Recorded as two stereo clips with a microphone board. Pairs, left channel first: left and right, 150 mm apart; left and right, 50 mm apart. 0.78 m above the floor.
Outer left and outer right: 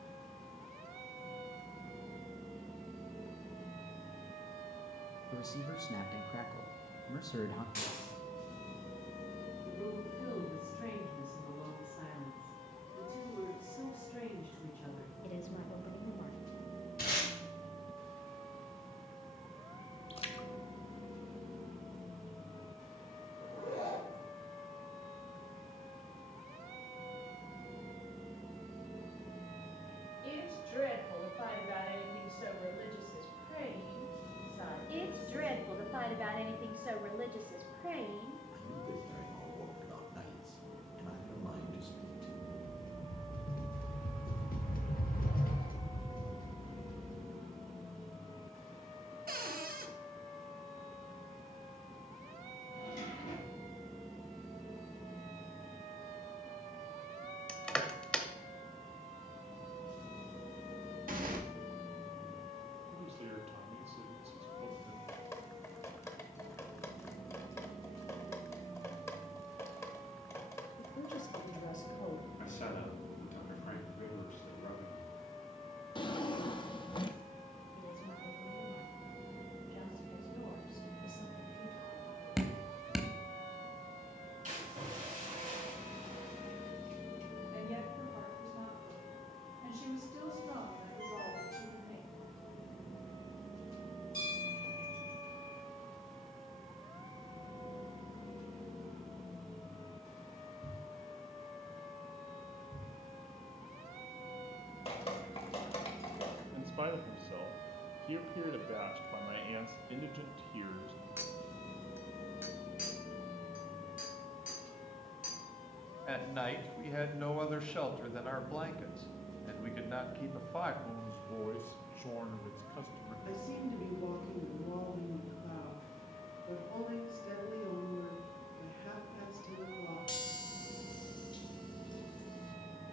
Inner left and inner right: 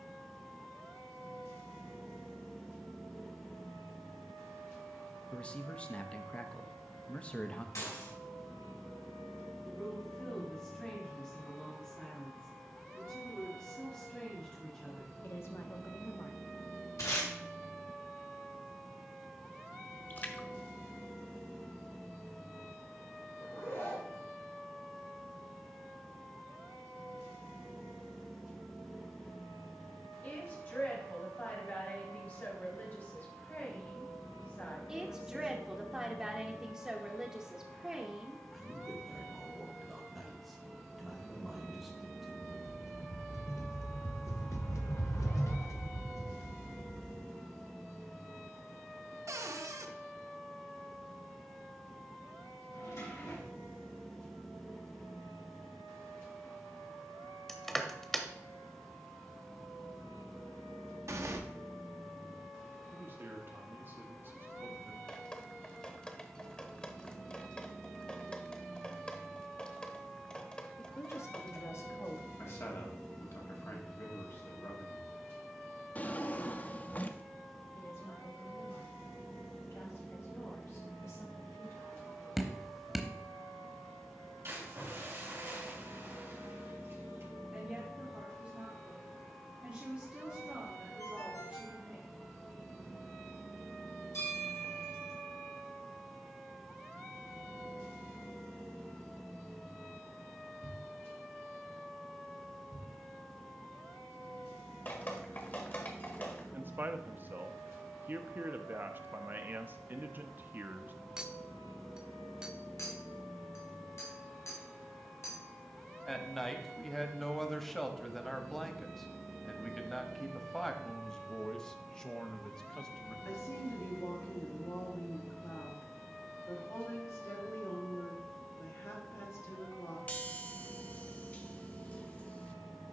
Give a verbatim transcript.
The receiver snapped and crackled. Mercer had hung up. The room filled with strangeness in the long silence. The two were so strange to each other. It is my opening remark. It's dreadful to fight about anything so religious as praying, sighed It's Phyllis. dreadful to fight about anything so religious as praying. I knew that during our walk about nights, and I had a mind to speak to you. Sat up and Doctor Frank vigorously rubbing me. It is my opening remark. Just as yours is something futile about it. And yet her heart was not broken, and she was still strong in that resolve that she would make. In spite of himself, he appeared abashed by my aunt's indigent tears. At night, we had no other shelter than our blankets, and we could not keep a fire. His voice, shorn of its customary. I seemed to be walking in a wall-ringing cloud, but hauling steadily onward, my half-past ten o'clock.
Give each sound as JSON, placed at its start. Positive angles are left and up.
{"t": 5.3, "sound": "a man speaking", "side_deg": 25, "distance_m": 0.5}
{"t": 7.8, "sound": "dishes clattering", "side_deg": 80, "distance_m": 4.0}
{"t": 9.7, "sound": "a woman speaking", "side_deg": 15, "distance_m": 1.7}
{"t": 15.2, "sound": "a woman speaking", "side_deg": 50, "distance_m": 1.1}
{"t": 17.0, "sound": "tape being pulled", "side_deg": 80, "distance_m": 2.0}
{"t": 20.1, "sound": "a splash", "side_deg": 40, "distance_m": 0.8}
{"t": 23.4, "sound": "a zipper", "side_deg": 80, "distance_m": 4.0}
{"t": 30.2, "sound": "a woman speaking", "side_deg": 35, "distance_m": 3.0}
{"t": 34.9, "sound": "a woman speaking", "side_deg": -10, "distance_m": 0.8}
{"t": 38.5, "sound": "a man speaking", "side_deg": 0, "distance_m": 2.0}
{"t": 42.4, "sound": "a rattle", "side_deg": 75, "distance_m": 0.9}
{"t": 49.3, "sound": "a cupboard door", "side_deg": -80, "distance_m": 0.7}
{"t": 52.7, "sound": "a drawer", "side_deg": 70, "distance_m": 4.0}
{"t": 57.5, "sound": "crushing", "side_deg": 5, "distance_m": 0.8}
{"t": 61.1, "sound": "tearing paper", "side_deg": -70, "distance_m": 0.9}
{"t": 62.9, "sound": "a man speaking", "side_deg": -45, "distance_m": 1.5}
{"t": 65.1, "sound": "dripping", "side_deg": 20, "distance_m": 0.8}
{"t": 70.8, "sound": "a woman speaking", "side_deg": 60, "distance_m": 1.2}
{"t": 72.4, "sound": "a man speaking", "side_deg": 55, "distance_m": 1.8}
{"t": 76.0, "sound": "a drawer", "side_deg": 30, "distance_m": 0.5}
{"t": 77.8, "sound": "a woman speaking", "side_deg": 70, "distance_m": 2.5}
{"t": 82.4, "sound": "dripping", "side_deg": 0, "distance_m": 0.8}
{"t": 84.4, "sound": "a splash", "side_deg": -55, "distance_m": 4.0}
{"t": 87.5, "sound": "a woman speaking", "side_deg": -20, "distance_m": 1.7}
{"t": 91.0, "sound": "a ringtone", "side_deg": 85, "distance_m": 1.1}
{"t": 94.1, "sound": "a bell", "side_deg": 70, "distance_m": 3.0}
{"t": 100.6, "sound": "a thud", "side_deg": 0, "distance_m": 2.0}
{"t": 104.8, "sound": "dripping", "side_deg": 40, "distance_m": 1.4}
{"t": 106.5, "sound": "a man speaking", "side_deg": -40, "distance_m": 0.6}
{"t": 111.2, "sound": "a clink", "side_deg": -15, "distance_m": 0.6}
{"t": 112.8, "sound": "a clink", "side_deg": 60, "distance_m": 1.8}
{"t": 116.0, "sound": "a man speaking", "side_deg": 5, "distance_m": 0.9}
{"t": 120.8, "sound": "a man speaking", "side_deg": 15, "distance_m": 0.6}
{"t": 123.2, "sound": "a woman speaking", "side_deg": 65, "distance_m": 1.9}
{"t": 130.1, "sound": "a chime", "side_deg": 30, "distance_m": 0.6}